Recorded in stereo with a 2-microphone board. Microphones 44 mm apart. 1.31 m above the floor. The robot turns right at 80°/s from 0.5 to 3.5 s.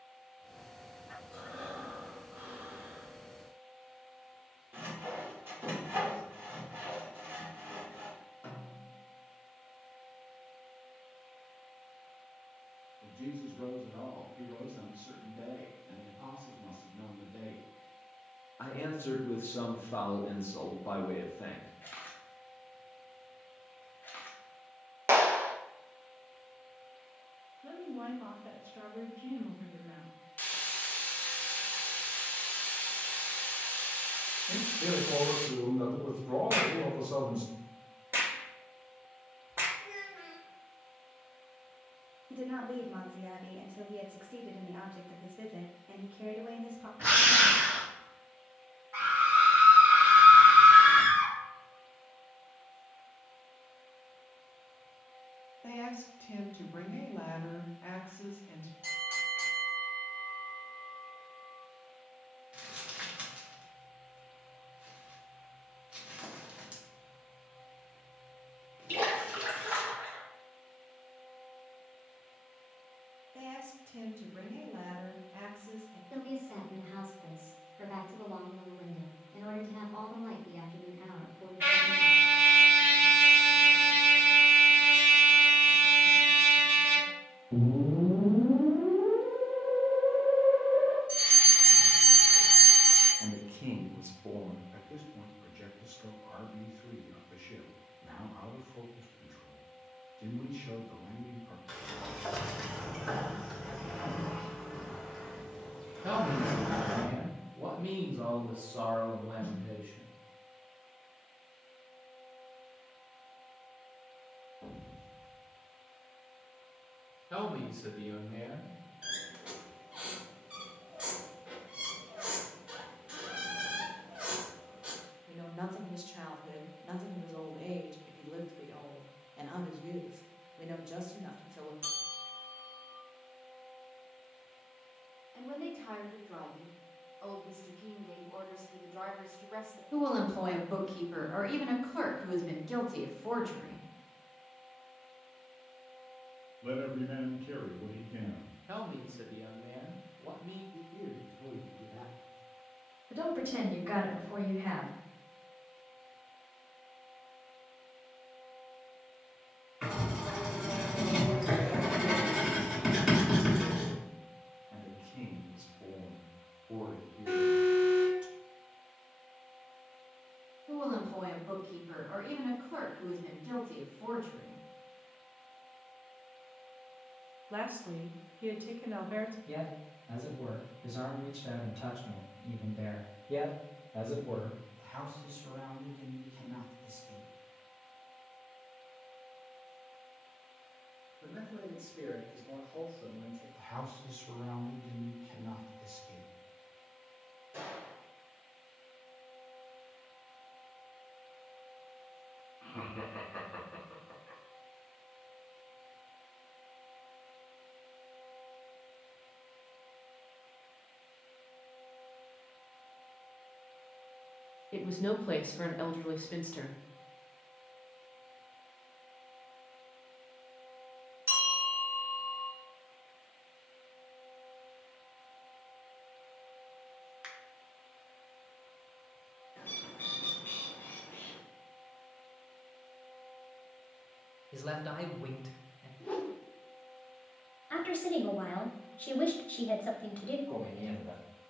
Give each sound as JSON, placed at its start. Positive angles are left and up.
{"t": 1.3, "sound": "breathing", "azimuth_deg": 145, "distance_m": 1.4}
{"t": 4.7, "sound": "sawing", "side_deg": -55, "distance_m": 1.2}
{"t": 8.4, "sound": "a snare drum", "side_deg": 60, "distance_m": 0.8}
{"t": 13.0, "sound": "a woman speaking", "side_deg": -40, "distance_m": 1.8}
{"t": 18.6, "sound": "a man speaking", "side_deg": 60, "distance_m": 0.6}
{"t": 21.8, "sound": "a camera shutter", "side_deg": 50, "distance_m": 0.8}
{"t": 25.1, "sound": "a clap", "side_deg": -70, "distance_m": 0.6}
{"t": 27.6, "sound": "a woman speaking", "side_deg": -70, "distance_m": 0.8}
{"t": 30.4, "sound": "frying", "side_deg": 40, "distance_m": 0.6}
{"t": 34.5, "sound": "a man speaking", "side_deg": -25, "distance_m": 1.4}
{"t": 36.5, "sound": "a crack", "side_deg": -65, "distance_m": 0.9}
{"t": 39.8, "sound": "a child speaking", "side_deg": -15, "distance_m": 0.9}
{"t": 42.3, "sound": "a woman speaking", "side_deg": -35, "distance_m": 0.5}
{"t": 47.0, "sound": "a drill", "side_deg": -75, "distance_m": 1.6}
{"t": 48.9, "sound": "a scream", "side_deg": -70, "distance_m": 1.5}
{"t": 55.6, "sound": "a woman speaking", "side_deg": 55, "distance_m": 0.7}
{"t": 58.8, "sound": "a bell", "side_deg": -60, "distance_m": 1.2}
{"t": 62.5, "sound": "crumpling", "side_deg": -25, "distance_m": 0.9}
{"t": 68.9, "sound": "a splash", "side_deg": -60, "distance_m": 1.3}
{"t": 73.3, "sound": "a woman speaking", "side_deg": -70, "distance_m": 1.0}
{"t": 76.1, "sound": "a woman speaking", "side_deg": -50, "distance_m": 1.7}
{"t": 81.6, "sound": "a trumpet", "side_deg": -60, "distance_m": 1.5}
{"t": 87.5, "sound": "a whoosh", "side_deg": -65, "distance_m": 1.8}
{"t": 91.1, "sound": "a fire alarm", "side_deg": -50, "distance_m": 2.0}
{"t": 93.2, "sound": "a man speaking", "side_deg": -65, "distance_m": 0.6}
{"t": 94.7, "sound": "a man speaking", "side_deg": -5, "distance_m": 1.6}
{"t": 101.7, "sound": "a sliding door", "side_deg": 0, "distance_m": 0.9}
{"t": 106.0, "sound": "a man speaking", "side_deg": -40, "distance_m": 0.8}
{"t": 109.4, "sound": "a snare drum", "side_deg": 45, "distance_m": 0.6}
{"t": 114.6, "sound": "an explosion", "side_deg": 10, "distance_m": 1.6}
{"t": 117.3, "sound": "a man speaking", "side_deg": 5, "distance_m": 1.1}
{"t": 119.0, "sound": "a squeak", "side_deg": -25, "distance_m": 0.7}
{"t": 125.3, "sound": "a woman speaking", "side_deg": -15, "distance_m": 0.7}
{"t": 131.8, "sound": "a bell", "side_deg": -65, "distance_m": 1.8}
{"t": 135.3, "sound": "a woman speaking", "side_deg": -60, "distance_m": 2.0}
{"t": 139.9, "sound": "a woman speaking", "side_deg": 0, "distance_m": 0.9}
{"t": 146.6, "sound": "a man speaking", "side_deg": -60, "distance_m": 0.7}
{"t": 148.7, "sound": "a man speaking", "side_deg": -65, "distance_m": 0.7}
{"t": 150.7, "sound": "a man speaking", "side_deg": -65, "distance_m": 1.5}
{"t": 153.1, "sound": "a woman speaking", "side_deg": -50, "distance_m": 1.5}
{"t": 159.8, "sound": "writing", "side_deg": -5, "distance_m": 1.8}
{"t": 164.7, "sound": "a man speaking", "side_deg": -25, "distance_m": 1.4}
{"t": 167.3, "sound": "an alarm", "side_deg": -60, "distance_m": 1.3}
{"t": 170.7, "sound": "a woman speaking", "side_deg": -65, "distance_m": 1.9}
{"t": 177.5, "sound": "a woman speaking", "side_deg": -45, "distance_m": 0.6}
{"t": 179.5, "sound": "a man speaking", "side_deg": 5, "distance_m": 1.4}
{"t": 183.3, "sound": "a man speaking", "side_deg": 0, "distance_m": 0.7}
{"t": 184.8, "sound": "a man speaking", "side_deg": -50, "distance_m": 1.2}
{"t": 191.2, "sound": "a man speaking", "side_deg": -25, "distance_m": 1.4}
{"t": 193.6, "sound": "a man speaking", "side_deg": -10, "distance_m": 1.9}
{"t": 197.5, "sound": "a gunshot", "side_deg": -50, "distance_m": 1.8}
{"t": 202.6, "sound": "laughter", "side_deg": 25, "distance_m": 0.8}
{"t": 214.7, "sound": "a woman speaking", "side_deg": 35, "distance_m": 0.5}
{"t": 221.3, "sound": "a bell", "side_deg": -70, "distance_m": 1.2}
{"t": 227.2, "sound": "a finger snap", "side_deg": -20, "distance_m": 0.6}
{"t": 229.6, "sound": "a bird", "side_deg": 55, "distance_m": 0.6}
{"t": 234.5, "sound": "a man speaking", "side_deg": 0, "distance_m": 0.7}
{"t": 236.0, "sound": "a whoosh", "side_deg": 30, "distance_m": 0.6}
{"t": 237.7, "sound": "a woman speaking", "side_deg": 35, "distance_m": 0.7}
{"t": 240.5, "sound": "a man speaking", "side_deg": -55, "distance_m": 1.3}